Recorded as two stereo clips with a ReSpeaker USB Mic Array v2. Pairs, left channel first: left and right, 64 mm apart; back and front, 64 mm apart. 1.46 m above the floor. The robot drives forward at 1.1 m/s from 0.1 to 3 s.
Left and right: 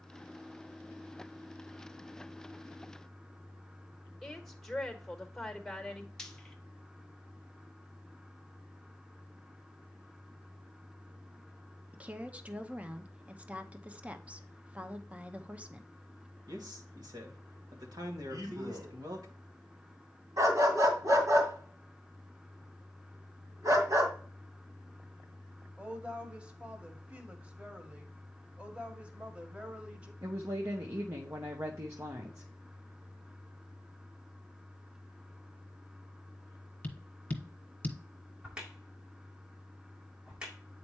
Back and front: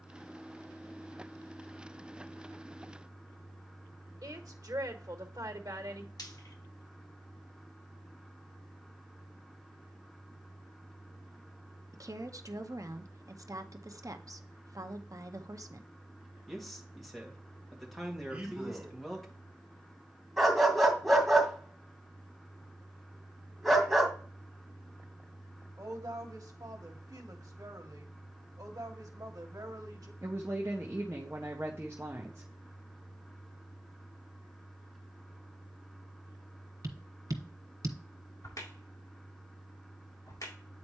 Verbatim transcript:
It's dreadful to fight about any... The carriage drove around and stopped at the steps, followed by the horsemen. Yes, he said. At the time they were pleased and welcome. O thou his father, Felix, verily. O thou his mother, verily. It was late in the evening when I read these lines.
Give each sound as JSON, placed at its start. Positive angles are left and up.
{"t": 4.2, "sound": "a woman speaking", "azimuth_deg": 0, "distance_m": 1.4}
{"t": 6.2, "sound": "frying", "azimuth_deg": 170, "distance_m": 1.1}
{"t": 11.9, "sound": "a woman speaking", "azimuth_deg": -25, "distance_m": 0.8}
{"t": 16.5, "sound": "a man speaking", "azimuth_deg": -90, "distance_m": 2.0}
{"t": 18.3, "sound": "a man speaking", "azimuth_deg": -70, "distance_m": 2.5}
{"t": 20.4, "sound": "a dog barking", "azimuth_deg": -90, "distance_m": 2.5}
{"t": 25.8, "sound": "a woman speaking", "azimuth_deg": -20, "distance_m": 1.5}
{"t": 30.2, "sound": "a woman speaking", "azimuth_deg": -50, "distance_m": 1.0}
{"t": 36.8, "sound": "tapping", "azimuth_deg": 25, "distance_m": 1.3}
{"t": 38.4, "sound": "a crack", "azimuth_deg": -165, "distance_m": 1.8}